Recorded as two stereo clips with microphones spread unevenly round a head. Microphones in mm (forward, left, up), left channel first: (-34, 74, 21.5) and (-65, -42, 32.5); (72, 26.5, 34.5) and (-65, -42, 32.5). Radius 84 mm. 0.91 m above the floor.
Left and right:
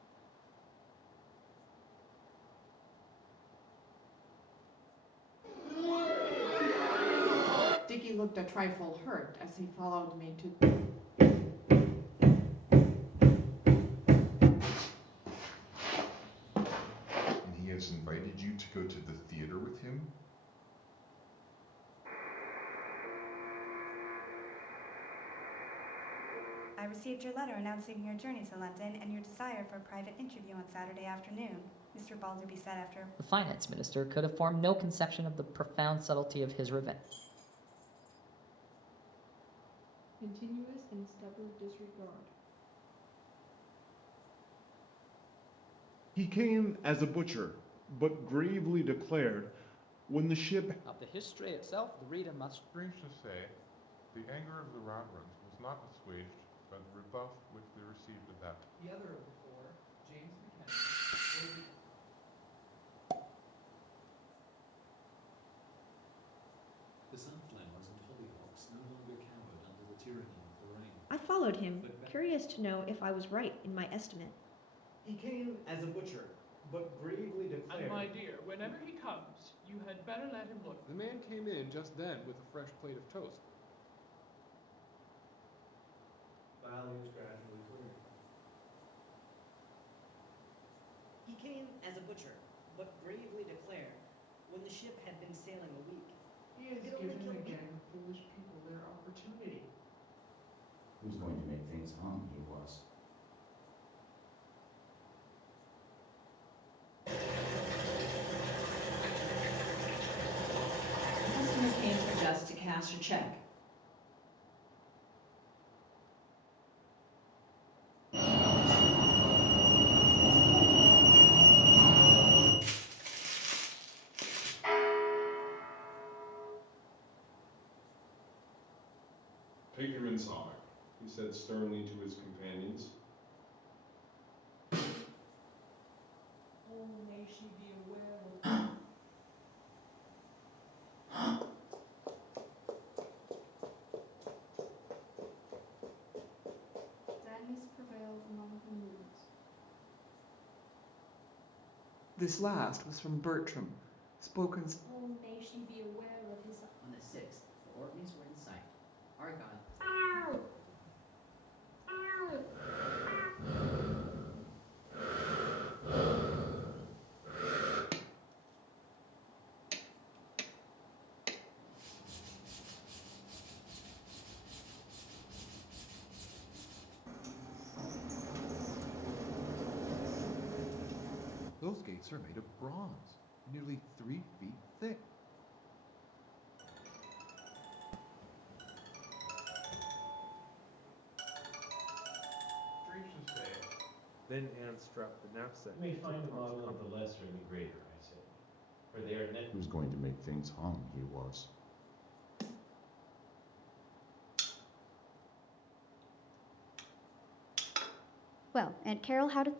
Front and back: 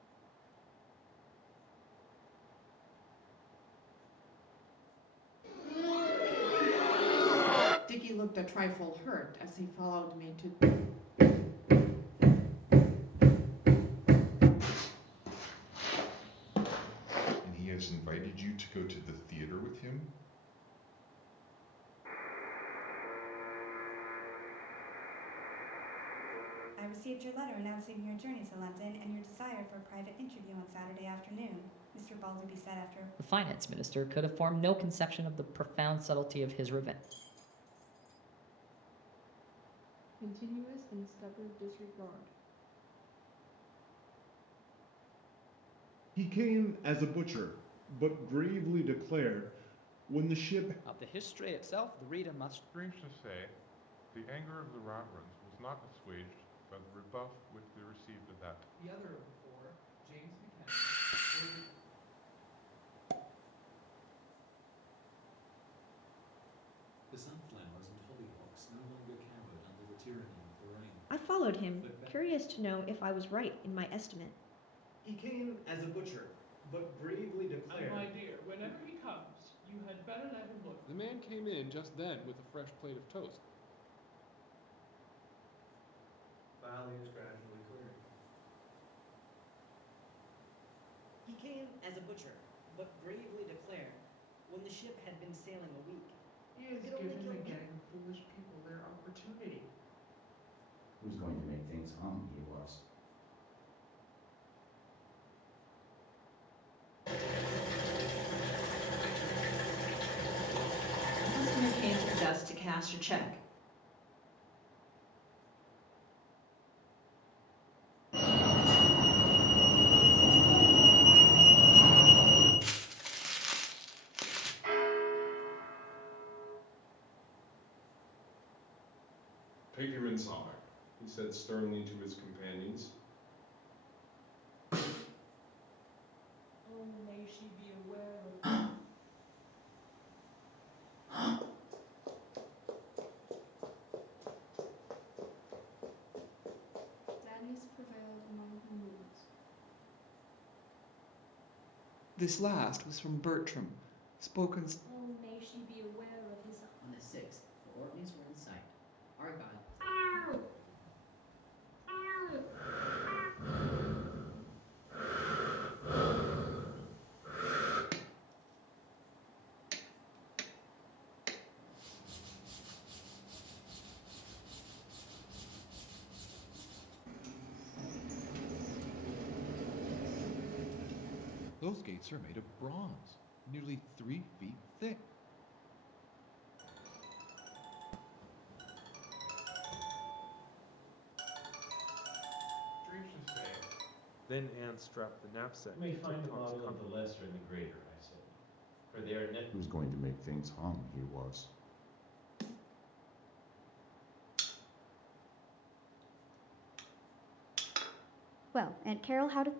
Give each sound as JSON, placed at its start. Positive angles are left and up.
{"t": 5.4, "sound": "laughter", "azimuth_deg": 5, "distance_m": 1.3}
{"t": 7.9, "sound": "a woman speaking", "azimuth_deg": -15, "distance_m": 1.6}
{"t": 10.6, "sound": "hammering", "azimuth_deg": -125, "distance_m": 0.6}
{"t": 14.6, "sound": "footsteps", "azimuth_deg": -25, "distance_m": 3.5}
{"t": 17.4, "sound": "a man speaking", "azimuth_deg": 30, "distance_m": 1.3}
{"t": 22.1, "sound": "a buzzer", "azimuth_deg": -45, "distance_m": 3.0}
{"t": 26.8, "sound": "a woman speaking", "azimuth_deg": 155, "distance_m": 1.6}
{"t": 33.2, "sound": "a man speaking", "azimuth_deg": -150, "distance_m": 0.7}
{"t": 37.0, "sound": "keys jangling", "azimuth_deg": -45, "distance_m": 5.0}
{"t": 40.2, "sound": "a woman speaking", "azimuth_deg": -85, "distance_m": 0.9}
{"t": 46.2, "sound": "a man speaking", "azimuth_deg": 170, "distance_m": 0.6}
{"t": 50.9, "sound": "a man speaking", "azimuth_deg": 45, "distance_m": 0.6}
{"t": 52.7, "sound": "a man speaking", "azimuth_deg": 105, "distance_m": 1.0}
{"t": 58.8, "sound": "a man speaking", "azimuth_deg": -120, "distance_m": 2.5}
{"t": 60.7, "sound": "a doorbell", "azimuth_deg": -50, "distance_m": 1.2}
{"t": 63.1, "sound": "a pop", "azimuth_deg": -165, "distance_m": 0.5}
{"t": 67.1, "sound": "a man speaking", "azimuth_deg": -110, "distance_m": 2.0}
{"t": 71.1, "sound": "a woman speaking", "azimuth_deg": 70, "distance_m": 0.5}
{"t": 75.0, "sound": "a man speaking", "azimuth_deg": -15, "distance_m": 3.0}
{"t": 77.7, "sound": "a woman speaking", "azimuth_deg": 170, "distance_m": 1.8}
{"t": 80.9, "sound": "a man speaking", "azimuth_deg": 50, "distance_m": 0.7}
{"t": 86.5, "sound": "a man speaking", "azimuth_deg": -50, "distance_m": 5.0}
{"t": 91.3, "sound": "a man speaking", "azimuth_deg": -115, "distance_m": 2.0}
{"t": 96.5, "sound": "a woman speaking", "azimuth_deg": -45, "distance_m": 4.5}
{"t": 101.0, "sound": "a man speaking", "azimuth_deg": -50, "distance_m": 3.0}
{"t": 107.1, "sound": "boiling", "azimuth_deg": -40, "distance_m": 4.5}
{"t": 111.2, "sound": "a woman speaking", "azimuth_deg": -70, "distance_m": 2.5}
{"t": 118.1, "sound": "a fire alarm", "azimuth_deg": -45, "distance_m": 4.0}
{"t": 122.6, "sound": "crumpling", "azimuth_deg": -65, "distance_m": 1.2}
{"t": 124.6, "sound": "a bell", "azimuth_deg": 170, "distance_m": 2.0}
{"t": 129.7, "sound": "a man speaking", "azimuth_deg": -45, "distance_m": 3.5}
{"t": 134.7, "sound": "a snare drum", "azimuth_deg": -80, "distance_m": 2.5}
{"t": 136.7, "sound": "a woman speaking", "azimuth_deg": -60, "distance_m": 4.5}
{"t": 138.4, "sound": "a gasp", "azimuth_deg": -80, "distance_m": 3.5}
{"t": 141.4, "sound": "running footsteps", "azimuth_deg": 175, "distance_m": 2.0}
{"t": 147.2, "sound": "a woman speaking", "azimuth_deg": -15, "distance_m": 1.9}
{"t": 152.2, "sound": "a woman speaking", "azimuth_deg": 15, "distance_m": 0.8}
{"t": 154.8, "sound": "a woman speaking", "azimuth_deg": -115, "distance_m": 3.0}
{"t": 156.8, "sound": "a man speaking", "azimuth_deg": -15, "distance_m": 1.5}
{"t": 159.7, "sound": "a cat meowing", "azimuth_deg": -170, "distance_m": 1.8}
{"t": 162.3, "sound": "breathing", "azimuth_deg": -50, "distance_m": 2.5}
{"t": 167.9, "sound": "chopping", "azimuth_deg": -140, "distance_m": 0.8}
{"t": 171.6, "sound": "a whoosh", "azimuth_deg": -95, "distance_m": 2.5}
{"t": 177.1, "sound": "a sliding door", "azimuth_deg": -170, "distance_m": 0.6}
{"t": 181.6, "sound": "a man speaking", "azimuth_deg": 30, "distance_m": 0.6}
{"t": 186.6, "sound": "a ringtone", "azimuth_deg": -95, "distance_m": 1.4}
{"t": 192.8, "sound": "a man speaking", "azimuth_deg": -5, "distance_m": 2.5}
{"t": 194.3, "sound": "a man speaking", "azimuth_deg": -35, "distance_m": 0.6}
{"t": 195.7, "sound": "a man speaking", "azimuth_deg": -30, "distance_m": 4.0}
{"t": 199.5, "sound": "a man speaking", "azimuth_deg": 80, "distance_m": 0.7}
{"t": 202.4, "sound": "a snare drum", "azimuth_deg": -155, "distance_m": 0.9}
{"t": 204.4, "sound": "a pop", "azimuth_deg": -115, "distance_m": 1.2}
{"t": 208.5, "sound": "a woman speaking", "azimuth_deg": 140, "distance_m": 0.5}